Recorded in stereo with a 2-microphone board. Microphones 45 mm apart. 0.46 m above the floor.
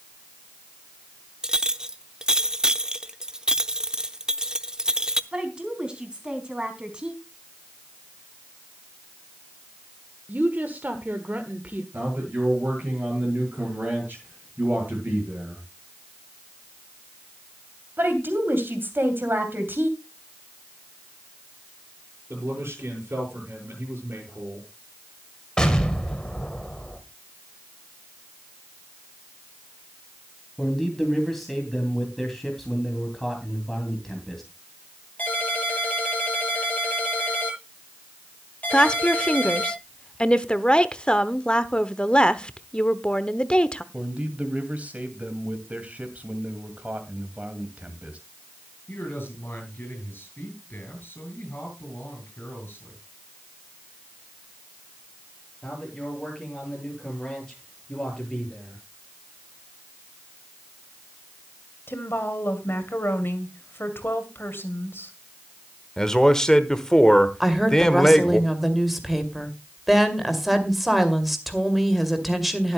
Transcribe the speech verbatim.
But I do wish you'd stay till after tea. You just stop your grunting, Peter. Now that you're working on the Newcomb Ranch, you ought to be there. But I do wish you'd stay till after tea. The blemished skin fell from him, and he was made whole. For indeed the river saved them with their ships when they were caught in a violent tempest. Clasp your fingers, and if the right thumb lap over the left, you were born in the daytime. For indeed the river saved them with their ships when they were caught in a violent tempest. Peter doesn't mind getting his feet damp, so he hopped along carelessly. Now that you're working on the Newcomb Ranch, you ought to be there. Timbale of macaroni for twelve persons. As I said before, I heard the rustling of the newspaper. Then a sudden silence told me his attention had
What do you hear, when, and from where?
1.4 s a clink: 20° right (ahead or behind), 0.6 m
5.3 s a woman speaking: 20° right (ahead or behind), 3 m
10.3 s a woman speaking: 40° right (ahead or behind), 1.3 m
11.9 s a man speaking: 50° right (ahead or behind), 8.5 m
18.0 s a woman speaking: 55° right (ahead or behind), 3 m
22.3 s a man speaking: 60° right (ahead or behind), 7 m
25.6 s an explosion: 15° left (ahead or behind), 1.7 m
30.6 s a man speaking: 5° left (ahead or behind), 3 m
35.2 s a ringtone: 35° left (ahead or behind), 9 m
38.7 s a woman speaking: 20° left (ahead or behind), 0.9 m
43.9 s a man speaking: 35° right (ahead or behind), 2.5 m
48.9 s a man speaking: 50° left (ahead or behind), 8 m
55.6 s a man speaking: 15° left (ahead or behind), 7.5 m
61.9 s a woman speaking: 55° left (ahead or behind), 2.5 m
66.0 s a man speaking: 15° left (ahead or behind), 1.2 m
67.4 s a woman speaking: 5° right (ahead or behind), 2 m